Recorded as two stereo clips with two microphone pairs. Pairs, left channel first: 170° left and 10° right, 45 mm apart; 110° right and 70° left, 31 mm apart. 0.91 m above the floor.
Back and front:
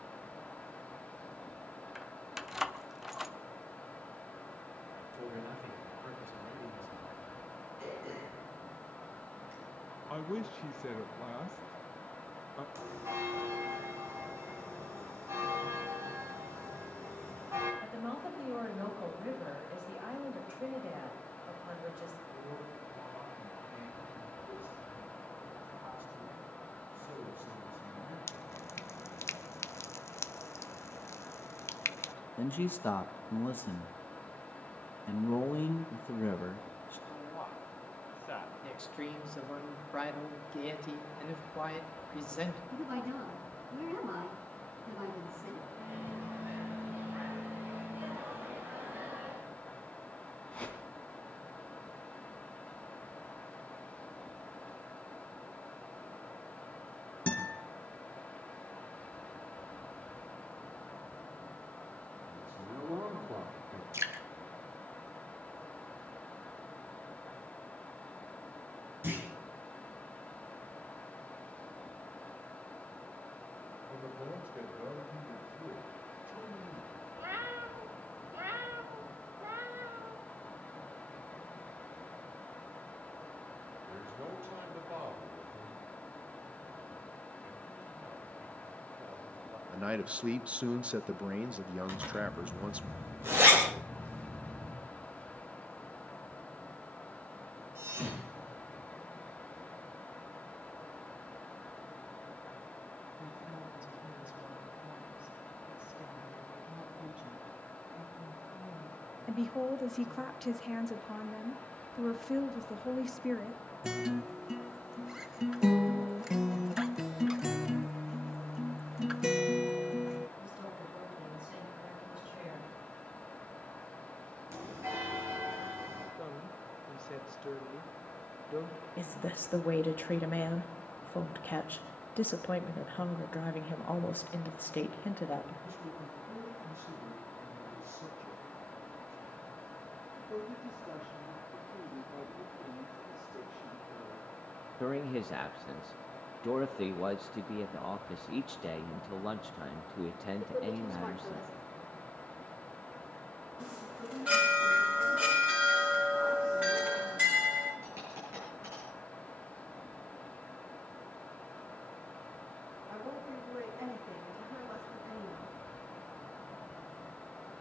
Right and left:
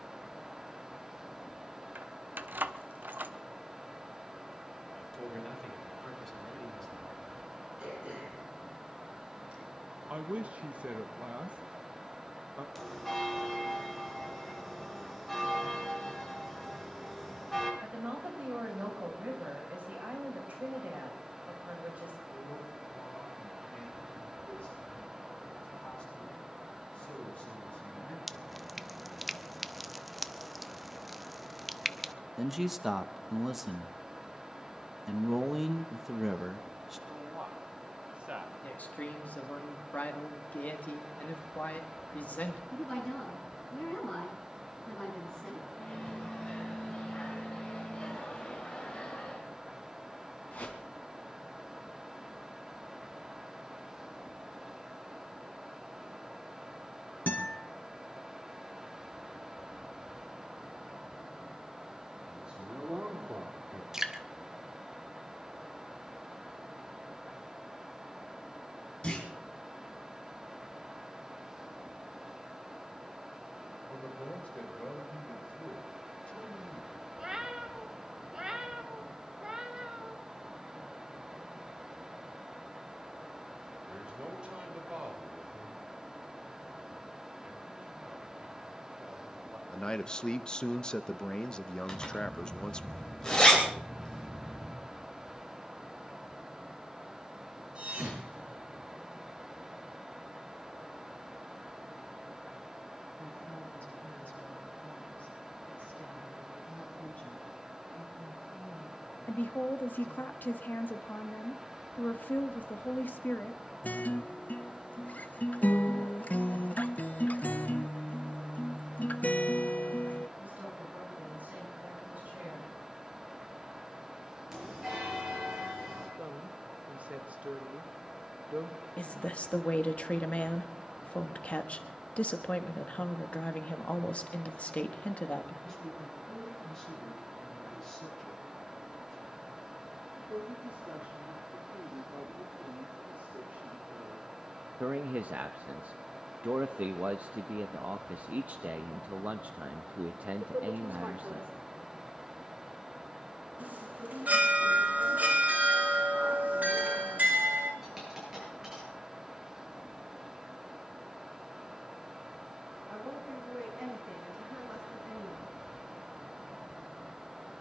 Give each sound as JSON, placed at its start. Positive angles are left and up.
{"t": 1.9, "sound": "keys jangling", "azimuth_deg": 70, "distance_m": 0.7}
{"t": 4.9, "sound": "a man speaking", "azimuth_deg": -30, "distance_m": 3.0}
{"t": 7.8, "sound": "throat clearing", "azimuth_deg": 20, "distance_m": 8.5}
{"t": 10.1, "sound": "a man speaking", "azimuth_deg": 95, "distance_m": 0.8}
{"t": 12.8, "sound": "a bell", "azimuth_deg": -25, "distance_m": 2.5}
{"t": 17.8, "sound": "a woman speaking", "azimuth_deg": 35, "distance_m": 5.5}
{"t": 22.3, "sound": "a man speaking", "azimuth_deg": -55, "distance_m": 7.5}
{"t": 28.3, "sound": "dripping", "azimuth_deg": 165, "distance_m": 0.5}
{"t": 32.4, "sound": "a man speaking", "azimuth_deg": 155, "distance_m": 0.9}
{"t": 37.1, "sound": "a man speaking", "azimuth_deg": 125, "distance_m": 1.4}
{"t": 38.6, "sound": "a man speaking", "azimuth_deg": -125, "distance_m": 1.8}
{"t": 42.7, "sound": "a woman speaking", "azimuth_deg": -35, "distance_m": 9.0}
{"t": 45.7, "sound": "a microwave", "azimuth_deg": -55, "distance_m": 3.5}
{"t": 50.5, "sound": "a whoosh", "azimuth_deg": -130, "distance_m": 2.5}
{"t": 57.3, "sound": "a guitar", "azimuth_deg": -130, "distance_m": 3.5}
{"t": 62.3, "sound": "a man speaking", "azimuth_deg": 15, "distance_m": 2.0}
{"t": 63.9, "sound": "dripping", "azimuth_deg": 0, "distance_m": 1.3}
{"t": 69.0, "sound": "a clunk", "azimuth_deg": -50, "distance_m": 3.5}
{"t": 73.9, "sound": "a man speaking", "azimuth_deg": -70, "distance_m": 4.0}
{"t": 77.2, "sound": "a cat meowing", "azimuth_deg": 5, "distance_m": 1.4}
{"t": 83.9, "sound": "a man speaking", "azimuth_deg": 20, "distance_m": 4.0}
{"t": 89.7, "sound": "a man speaking", "azimuth_deg": -60, "distance_m": 0.6}
{"t": 91.9, "sound": "a zipper", "azimuth_deg": -40, "distance_m": 4.0}
{"t": 97.8, "sound": "a thud", "azimuth_deg": 20, "distance_m": 5.0}
{"t": 103.2, "sound": "a woman speaking", "azimuth_deg": -70, "distance_m": 5.5}
{"t": 109.3, "sound": "a woman speaking", "azimuth_deg": -105, "distance_m": 1.1}
{"t": 113.8, "sound": "a guitar", "azimuth_deg": -85, "distance_m": 0.5}
{"t": 120.4, "sound": "a woman speaking", "azimuth_deg": 50, "distance_m": 10.0}
{"t": 124.5, "sound": "a bell", "azimuth_deg": -5, "distance_m": 6.5}
{"t": 126.2, "sound": "a woman speaking", "azimuth_deg": 100, "distance_m": 1.3}
{"t": 129.0, "sound": "a woman speaking", "azimuth_deg": -145, "distance_m": 1.4}
{"t": 135.6, "sound": "a man speaking", "azimuth_deg": -30, "distance_m": 6.5}
{"t": 140.3, "sound": "a woman speaking", "azimuth_deg": 60, "distance_m": 1.9}
{"t": 144.8, "sound": "a man speaking", "azimuth_deg": 90, "distance_m": 0.6}
{"t": 150.4, "sound": "a woman speaking", "azimuth_deg": 80, "distance_m": 2.5}
{"t": 153.6, "sound": "a chime", "azimuth_deg": 45, "distance_m": 4.5}
{"t": 157.8, "sound": "a dropped coin", "azimuth_deg": -5, "distance_m": 9.0}
{"t": 162.9, "sound": "a woman speaking", "azimuth_deg": -5, "distance_m": 6.5}